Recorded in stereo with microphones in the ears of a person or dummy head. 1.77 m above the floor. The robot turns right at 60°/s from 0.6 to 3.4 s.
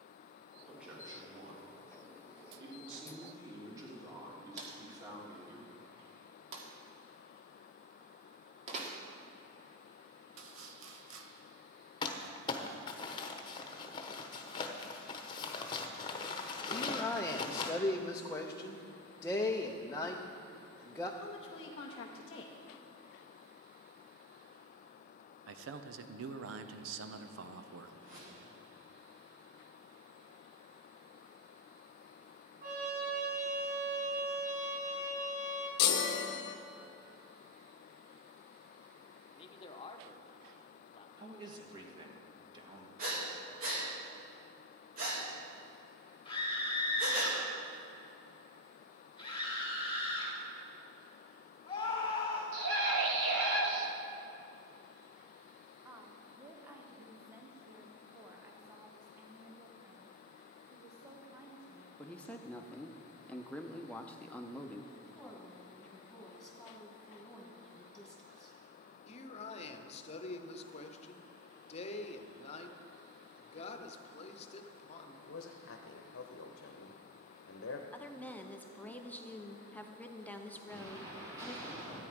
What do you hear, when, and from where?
0.7 s a man speaking: 175° left, 3 m; by 5.6 s 20° right, 3 m
4.6 s a drawer: 40° right (ahead or behind), 1.6 m
10.4 s chopping: 80° right, 1.3 m
12.0 s crumpling: 30° left (ahead or behind), 1.1 m
16.7 s a man speaking: 20° left (ahead or behind), 0.6 m
21.2 s a woman speaking: 35° left (ahead or behind), 0.8 m
25.5 s a man speaking: 75° right (ahead or behind), 0.8 m
28.0 s a whoosh: 45° right (ahead or behind), 4 m
32.6 s a trumpet: 55° right (ahead or behind), 4 m
35.8 s a chime: 55° left (ahead or behind), 0.9 m
39.4 s a man speaking: 30° left (ahead or behind), 0.9 m
41.2 s a man speaking: 25° right (ahead or behind), 1.7 m
43.0 s breathing: 50° right (ahead or behind), 2.5 m
46.2 s a scream: 30° left (ahead or behind), 3 m
52.5 s a scream: 75° right (ahead or behind), 3 m
55.9 s a woman speaking: 15° right (ahead or behind), 1.2 m
62.0 s a man speaking: 10° left (ahead or behind), 0.9 m
64.9 s a woman speaking: 10° left (ahead or behind), 2 m
69.1 s a man speaking: 40° left (ahead or behind), 0.9 m
75.3 s a man speaking: 80° left, 1.0 m
77.9 s a woman speaking: 10° left (ahead or behind), 0.7 m
80.7 s an explosion: 20° right (ahead or behind), 4 m